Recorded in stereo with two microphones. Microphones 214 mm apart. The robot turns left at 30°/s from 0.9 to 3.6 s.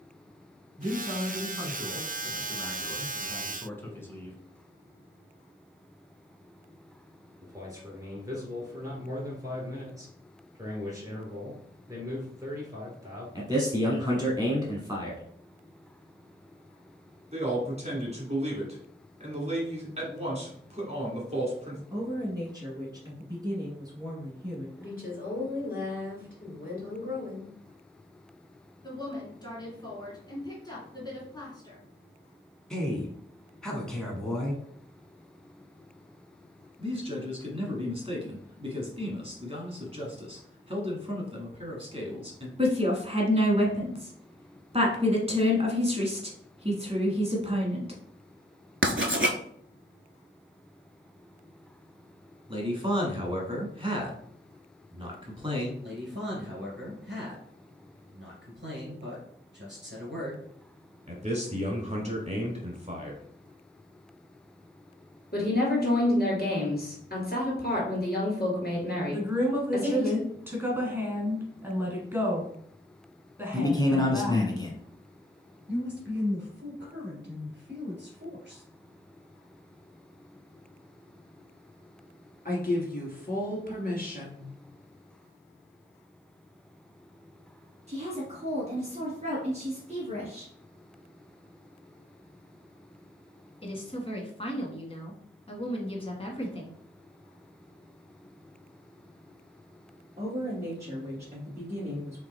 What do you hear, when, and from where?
0.8 s a man speaking: 120° right, 1.3 m; by 4.4 s 160° left, 1.3 m
7.4 s a man speaking: 15° right (ahead or behind), 2.5 m
13.3 s a man speaking: 15° right (ahead or behind), 1.1 m
17.3 s a man speaking: 30° right (ahead or behind), 1.8 m
21.9 s a woman speaking: 20° right (ahead or behind), 1.9 m
24.8 s a woman speaking: 45° left (ahead or behind), 2.5 m
28.8 s a woman speaking: 20° left (ahead or behind), 1.9 m
32.7 s a man speaking: 5° left (ahead or behind), 1.1 m
36.8 s a man speaking: 25° right (ahead or behind), 1.2 m
42.6 s a woman speaking: 30° right (ahead or behind), 1.1 m
48.8 s writing: 65° right (ahead or behind), 0.7 m
52.5 s a man speaking: 25° right (ahead or behind), 1.2 m
55.8 s a man speaking: 60° right (ahead or behind), 2 m
61.1 s a man speaking: 30° right (ahead or behind), 1.3 m
65.3 s a woman speaking: 50° left (ahead or behind), 2 m
69.1 s a woman speaking: 10° right (ahead or behind), 1.4 m
73.5 s a man speaking: 20° left (ahead or behind), 1.3 m
75.7 s a woman speaking: 55° right (ahead or behind), 3 m
82.5 s a woman speaking: 45° left (ahead or behind), 1.8 m
87.9 s a woman speaking: 30° right (ahead or behind), 2.5 m
93.6 s a woman speaking: 25° left (ahead or behind), 1.1 m
100.2 s a woman speaking: 30° right (ahead or behind), 3 m